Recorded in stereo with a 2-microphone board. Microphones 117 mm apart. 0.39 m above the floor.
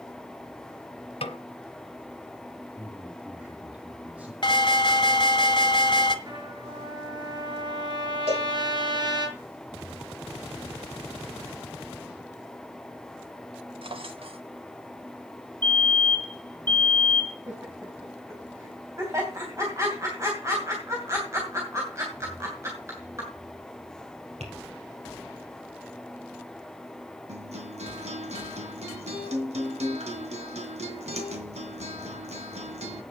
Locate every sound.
1.2 s a snare drum: 55° left (ahead or behind), 1.0 m
2.8 s a man speaking: 10° right (ahead or behind), 3 m
4.4 s an alarm: 45° left (ahead or behind), 1.3 m
6.2 s a trumpet: 45° right (ahead or behind), 4.5 m
8.3 s a cowbell: 65° right (ahead or behind), 6 m
13.8 s a drawer: 55° right (ahead or behind), 0.8 m
15.6 s a fire alarm: 45° right (ahead or behind), 3 m
17.5 s laughter: 25° right (ahead or behind), 2.5 m
24.4 s tapping: 70° right (ahead or behind), 3.5 m
27.3 s a guitar: 75° right (ahead or behind), 3 m